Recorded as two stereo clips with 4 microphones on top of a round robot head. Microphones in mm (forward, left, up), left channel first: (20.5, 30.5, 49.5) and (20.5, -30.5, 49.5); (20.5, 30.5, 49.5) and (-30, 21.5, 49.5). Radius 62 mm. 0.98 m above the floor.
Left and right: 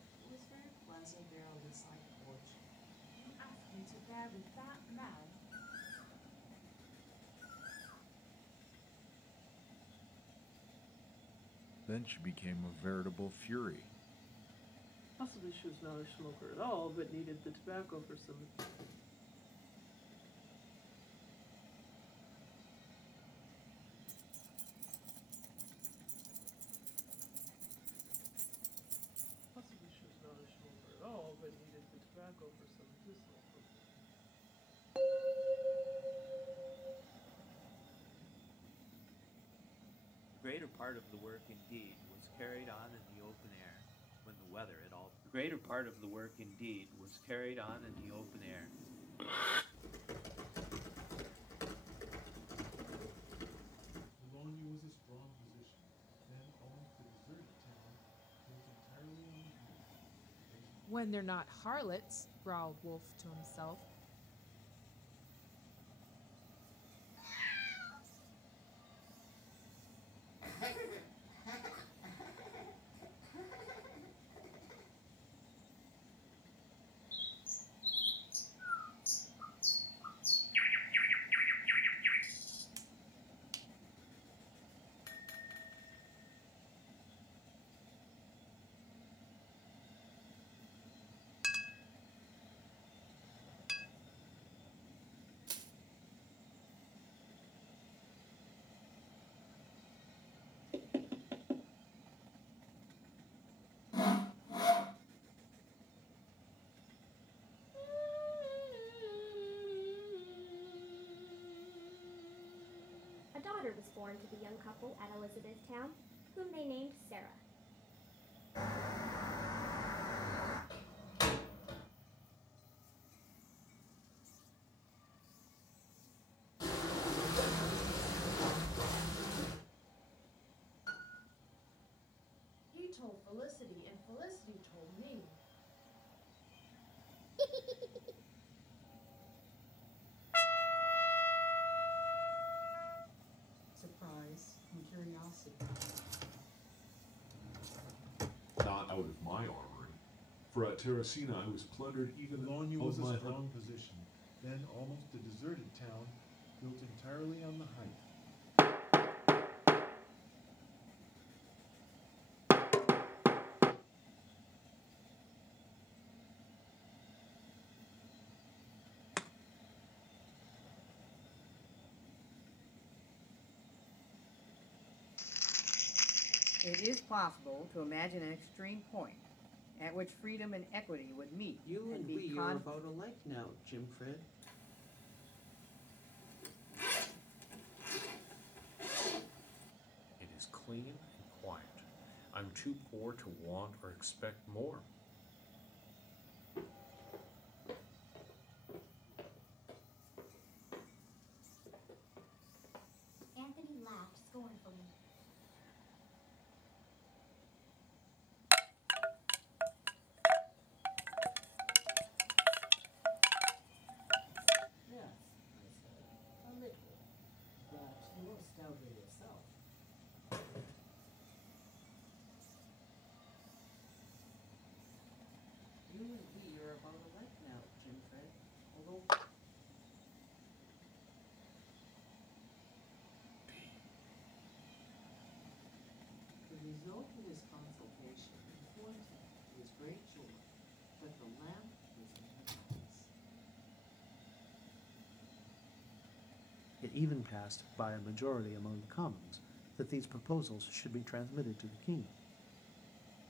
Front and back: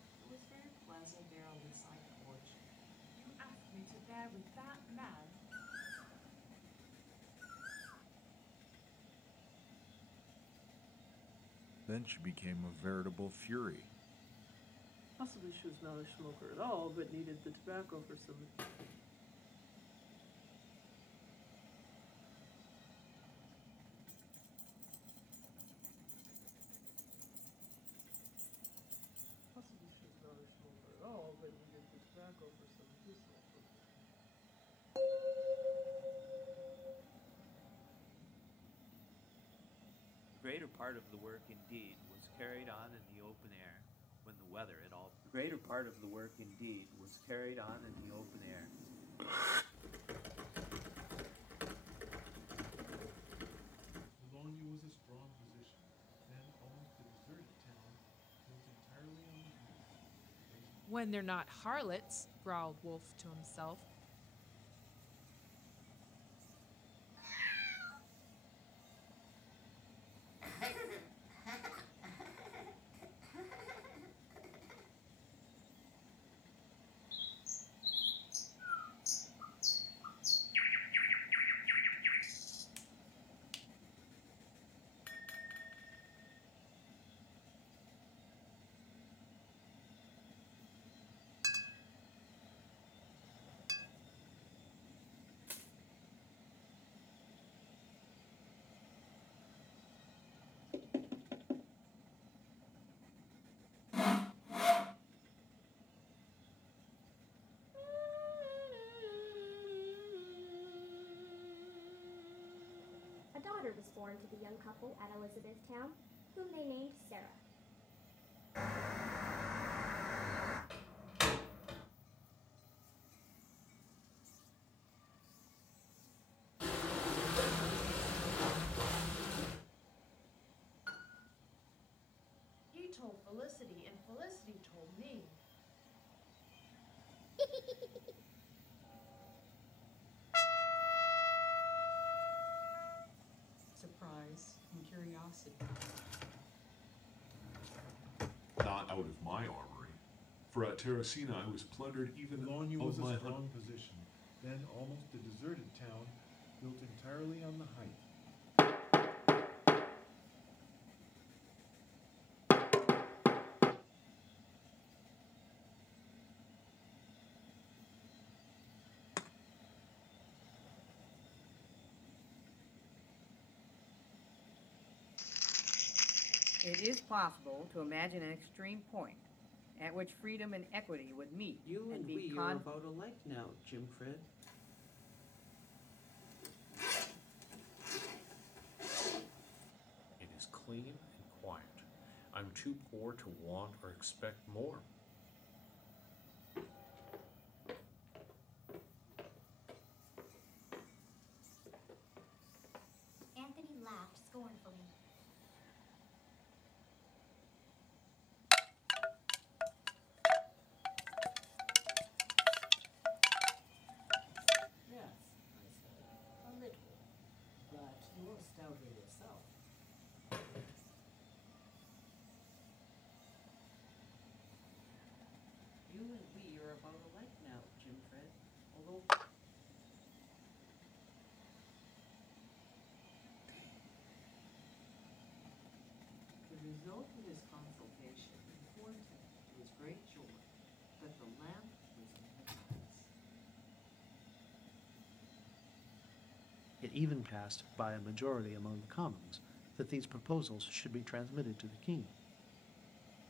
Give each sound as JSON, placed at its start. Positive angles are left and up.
{"t": 0.2, "sound": "a woman speaking", "azimuth_deg": 125, "distance_m": 8.5}
{"t": 3.2, "sound": "a woman speaking", "azimuth_deg": 125, "distance_m": 4.0}
{"t": 5.5, "sound": "a bird", "azimuth_deg": 90, "distance_m": 1.4}
{"t": 11.9, "sound": "a man speaking", "azimuth_deg": 150, "distance_m": 0.7}
{"t": 15.2, "sound": "a woman speaking", "azimuth_deg": 150, "distance_m": 2.5}
{"t": 18.6, "sound": "a squeak", "azimuth_deg": 65, "distance_m": 1.5}
{"t": 24.1, "sound": "keys jangling", "azimuth_deg": -100, "distance_m": 1.4}
{"t": 29.6, "sound": "a woman speaking", "azimuth_deg": -175, "distance_m": 5.5}
{"t": 35.0, "sound": "a bell", "azimuth_deg": -165, "distance_m": 1.5}
{"t": 40.4, "sound": "a man speaking", "azimuth_deg": 140, "distance_m": 1.6}
{"t": 45.2, "sound": "a man speaking", "azimuth_deg": -160, "distance_m": 1.7}
{"t": 47.7, "sound": "breathing", "azimuth_deg": 160, "distance_m": 0.9}
{"t": 49.7, "sound": "typing on a keyboard", "azimuth_deg": 130, "distance_m": 7.0}
{"t": 54.2, "sound": "a man speaking", "azimuth_deg": 115, "distance_m": 9.0}
{"t": 60.9, "sound": "a woman speaking", "azimuth_deg": 100, "distance_m": 0.7}
{"t": 67.2, "sound": "a cat meowing", "azimuth_deg": 150, "distance_m": 2.5}
{"t": 70.4, "sound": "laughter", "azimuth_deg": 100, "distance_m": 8.0}
{"t": 77.1, "sound": "a bird", "azimuth_deg": 30, "distance_m": 2.0}
{"t": 82.8, "sound": "a finger snap", "azimuth_deg": -85, "distance_m": 1.3}
{"t": 85.1, "sound": "a bell", "azimuth_deg": 70, "distance_m": 4.5}
{"t": 91.4, "sound": "a clink", "azimuth_deg": -175, "distance_m": 0.7}
{"t": 95.5, "sound": "crushing", "azimuth_deg": -110, "distance_m": 1.4}
{"t": 100.7, "sound": "knocking", "azimuth_deg": -145, "distance_m": 1.9}
{"t": 103.9, "sound": "sawing", "azimuth_deg": 90, "distance_m": 1.7}
{"t": 107.7, "sound": "singing", "azimuth_deg": 150, "distance_m": 3.0}
{"t": 113.3, "sound": "a woman speaking", "azimuth_deg": -145, "distance_m": 2.0}
{"t": 118.5, "sound": "a bird", "azimuth_deg": 90, "distance_m": 7.0}
{"t": 120.7, "sound": "a door slam", "azimuth_deg": 105, "distance_m": 4.0}
{"t": 126.6, "sound": "breathing", "azimuth_deg": 75, "distance_m": 7.0}
{"t": 130.9, "sound": "a piano", "azimuth_deg": 130, "distance_m": 6.0}
{"t": 132.7, "sound": "a woman speaking", "azimuth_deg": 85, "distance_m": 6.0}
{"t": 137.4, "sound": "a giggle", "azimuth_deg": -80, "distance_m": 2.5}
{"t": 140.3, "sound": "a trumpet", "azimuth_deg": 30, "distance_m": 0.5}
{"t": 143.8, "sound": "a woman speaking", "azimuth_deg": 90, "distance_m": 5.5}
{"t": 145.6, "sound": "a drawer", "azimuth_deg": -70, "distance_m": 0.8}
{"t": 148.6, "sound": "a man speaking", "azimuth_deg": 100, "distance_m": 6.5}
{"t": 152.3, "sound": "a man speaking", "azimuth_deg": 65, "distance_m": 3.0}
{"t": 158.6, "sound": "hammering", "azimuth_deg": -40, "distance_m": 1.1}
{"t": 162.7, "sound": "a snare drum", "azimuth_deg": 50, "distance_m": 0.6}
{"t": 169.2, "sound": "chopping", "azimuth_deg": 5, "distance_m": 0.9}
{"t": 175.2, "sound": "crumpling", "azimuth_deg": 45, "distance_m": 0.6}
{"t": 176.6, "sound": "a man speaking", "azimuth_deg": 140, "distance_m": 1.5}
{"t": 181.7, "sound": "a woman speaking", "azimuth_deg": 55, "distance_m": 2.5}
{"t": 184.4, "sound": "a zipper", "azimuth_deg": 35, "distance_m": 4.0}
{"t": 190.2, "sound": "a man speaking", "azimuth_deg": 45, "distance_m": 2.0}
{"t": 196.6, "sound": "footsteps", "azimuth_deg": 110, "distance_m": 7.0}
{"t": 203.3, "sound": "a woman speaking", "azimuth_deg": 100, "distance_m": 6.5}
{"t": 208.5, "sound": "a chime", "azimuth_deg": -65, "distance_m": 0.5}
{"t": 214.9, "sound": "a man speaking", "azimuth_deg": 95, "distance_m": 8.0}
{"t": 220.3, "sound": "a squeak", "azimuth_deg": 60, "distance_m": 0.8}
{"t": 225.9, "sound": "a woman speaking", "azimuth_deg": 65, "distance_m": 7.0}
{"t": 229.1, "sound": "a clap", "azimuth_deg": 90, "distance_m": 1.3}
{"t": 233.5, "sound": "whispering", "azimuth_deg": -150, "distance_m": 4.5}
{"t": 236.5, "sound": "a woman speaking", "azimuth_deg": 75, "distance_m": 9.5}
{"t": 242.2, "sound": "tearing paper", "azimuth_deg": -105, "distance_m": 2.5}
{"t": 246.8, "sound": "a man speaking", "azimuth_deg": 120, "distance_m": 1.1}